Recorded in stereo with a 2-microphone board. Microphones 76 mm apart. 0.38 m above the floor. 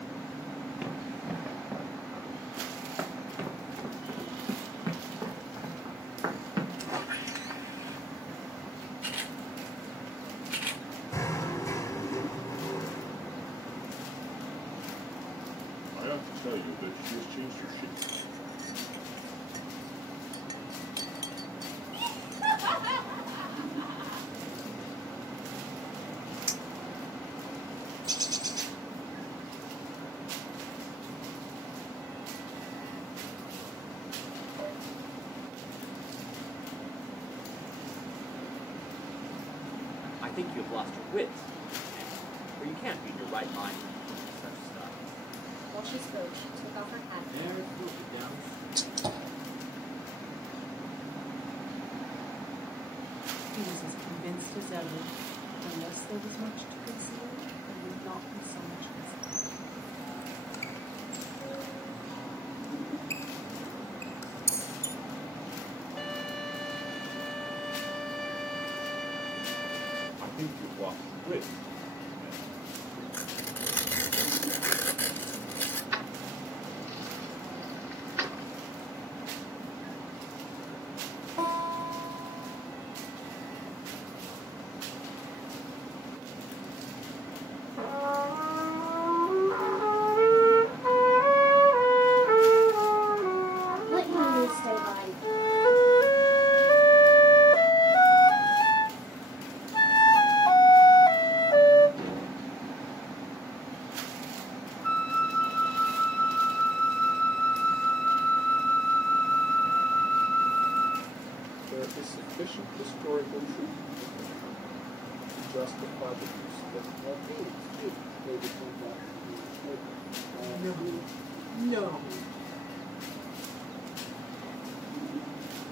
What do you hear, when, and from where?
0.8 s running footsteps: 20° right (ahead or behind), 3.5 m; by 6.8 s 70° right (ahead or behind), 4 m
6.8 s a squeak: 45° right (ahead or behind), 1.9 m
9.0 s a camera shutter: 25° right (ahead or behind), 2.5 m
11.1 s knocking: 40° left (ahead or behind), 1.3 m
15.9 s a man speaking: 65° right (ahead or behind), 4.5 m
18.0 s a clink: 60° right (ahead or behind), 1.3 m
21.9 s laughter: 65° right (ahead or behind), 3 m
26.5 s a clink: 50° right (ahead or behind), 3 m
28.0 s a bird: 60° right (ahead or behind), 1.5 m
34.6 s dishes clattering: 70° right (ahead or behind), 3.5 m
40.2 s a man speaking: 15° left (ahead or behind), 1.1 m
45.7 s a woman speaking: 75° right (ahead or behind), 5.5 m
47.3 s a man speaking: 75° right (ahead or behind), 5 m
48.8 s a gunshot: 70° right (ahead or behind), 1.3 m
53.5 s a woman speaking: 20° right (ahead or behind), 2 m
59.2 s a squeak: 35° left (ahead or behind), 1.0 m
66.0 s a violin: 5° left (ahead or behind), 0.6 m
70.2 s a man speaking: 35° right (ahead or behind), 1.5 m
73.1 s tearing paper: 25° left (ahead or behind), 1.6 m
75.9 s keys jangling: 35° right (ahead or behind), 3.5 m
81.4 s a guitar: 65° right (ahead or behind), 3 m
87.8 s a trumpet: 50° right (ahead or behind), 3.5 m
93.9 s a woman speaking: 75° right (ahead or behind), 5.5 m
95.2 s a flute: 75° left (ahead or behind), 0.5 m
102.0 s dishes clattering: 70° right (ahead or behind), 4.5 m
104.8 s a flute: 15° left (ahead or behind), 0.7 m
111.7 s a man speaking: 75° right (ahead or behind), 5 m
117.0 s a man speaking: 75° right (ahead or behind), 5.5 m
120.4 s a woman speaking: 75° right (ahead or behind), 6 m